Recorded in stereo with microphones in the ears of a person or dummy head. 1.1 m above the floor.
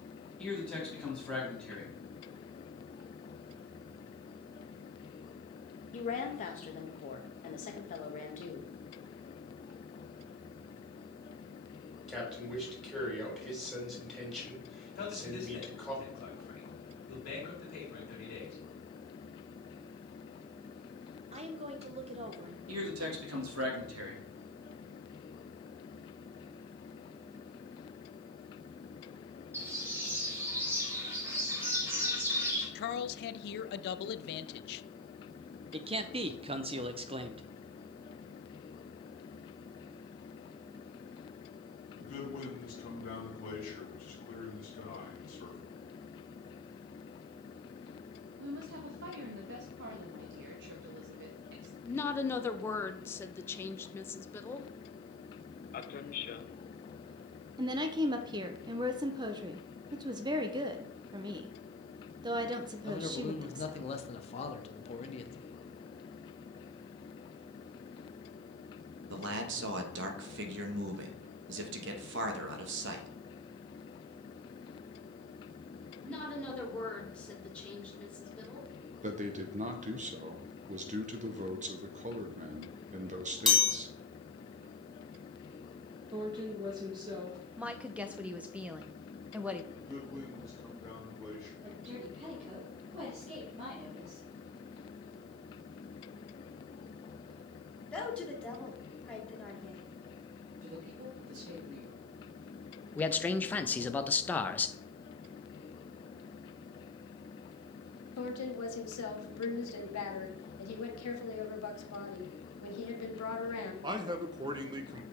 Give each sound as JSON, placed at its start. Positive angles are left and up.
{"t": 0.4, "sound": "a man speaking", "side_deg": 5, "distance_m": 3.0}
{"t": 5.9, "sound": "a woman speaking", "side_deg": 40, "distance_m": 1.3}
{"t": 12.1, "sound": "a man speaking", "side_deg": -5, "distance_m": 3.5}
{"t": 14.9, "sound": "a man speaking", "side_deg": 50, "distance_m": 3.0}
{"t": 21.3, "sound": "a woman speaking", "side_deg": -30, "distance_m": 0.8}
{"t": 22.7, "sound": "a man speaking", "side_deg": -80, "distance_m": 1.8}
{"t": 29.5, "sound": "a bird", "side_deg": -15, "distance_m": 4.0}
{"t": 32.8, "sound": "a man speaking", "side_deg": 60, "distance_m": 0.6}
{"t": 35.7, "sound": "a man speaking", "side_deg": -25, "distance_m": 0.5}
{"t": 42.0, "sound": "a man speaking", "side_deg": 45, "distance_m": 1.8}
{"t": 48.4, "sound": "a woman speaking", "side_deg": -65, "distance_m": 0.9}
{"t": 51.9, "sound": "a woman speaking", "side_deg": 10, "distance_m": 0.6}
{"t": 55.7, "sound": "a man speaking", "side_deg": 40, "distance_m": 0.6}
{"t": 57.6, "sound": "a woman speaking", "side_deg": -20, "distance_m": 0.5}
{"t": 62.9, "sound": "a man speaking", "side_deg": 30, "distance_m": 0.8}
{"t": 69.1, "sound": "a man speaking", "side_deg": -70, "distance_m": 1.3}
{"t": 76.0, "sound": "a woman speaking", "side_deg": 5, "distance_m": 2.5}
{"t": 79.0, "sound": "a man speaking", "side_deg": -35, "distance_m": 0.8}
{"t": 83.5, "sound": "a chime", "side_deg": -5, "distance_m": 1.2}
{"t": 86.1, "sound": "a woman speaking", "side_deg": -25, "distance_m": 1.2}
{"t": 87.6, "sound": "a woman speaking", "side_deg": -5, "distance_m": 0.5}
{"t": 89.7, "sound": "a man speaking", "side_deg": -5, "distance_m": 3.0}
{"t": 91.6, "sound": "a woman speaking", "side_deg": -40, "distance_m": 2.0}
{"t": 97.9, "sound": "a woman speaking", "side_deg": 5, "distance_m": 2.5}
{"t": 100.6, "sound": "a man speaking", "side_deg": -40, "distance_m": 1.2}
{"t": 103.0, "sound": "a man speaking", "side_deg": 5, "distance_m": 0.6}
{"t": 108.2, "sound": "a woman speaking", "side_deg": 80, "distance_m": 1.6}
{"t": 113.8, "sound": "a man speaking", "side_deg": -25, "distance_m": 0.7}